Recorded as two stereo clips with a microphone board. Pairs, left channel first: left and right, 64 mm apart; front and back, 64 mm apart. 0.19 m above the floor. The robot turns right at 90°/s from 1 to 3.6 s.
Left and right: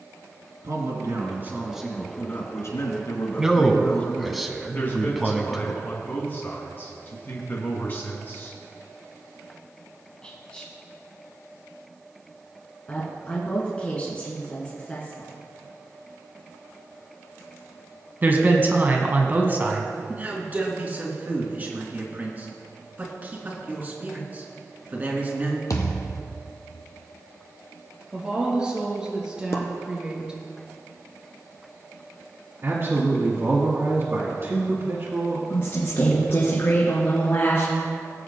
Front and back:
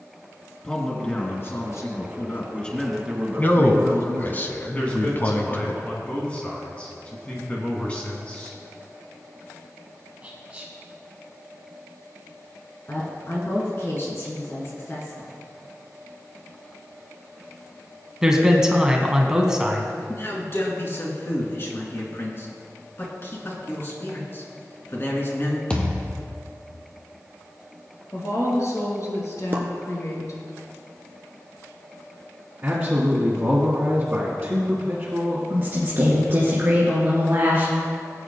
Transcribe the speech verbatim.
Tom looked down and saw the signal put up, which meant that there were about three No, miles I away. said, There's been replying to time him. on both sides to think them over since. But on both occasions he was unsuccessful. There's been time on both sides. Now don't be so foolish, my dear prince, but keep up your spirits, for there is no... Of all the souls that Stamp create, absolutely vulgarized by two perpetual... Winston gave a disagreeable little laugh.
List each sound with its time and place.
0.6 s a man speaking: 80° right, 2.5 m; by 4.4 s 155° left, 2.5 m
3.4 s a man speaking: 25° right, 1.1 m; by 5.7 s 5° right, 1.1 m
4.7 s a man speaking: 55° left, 2.0 m
10.2 s whispering: 145° left, 1.3 m
12.9 s a woman speaking: 25° left, 2 m
18.2 s a man speaking: 110° right, 1.3 m
20.0 s a man speaking: 35° right, 2.5 m
25.7 s a thud: 70° left, 1.4 m
28.1 s a woman speaking: 15° right, 3 m
29.5 s a pop: 125° left, 1.2 m
32.6 s a man speaking: 115° right, 1.6 m
35.5 s a woman speaking: 130° left, 2.5 m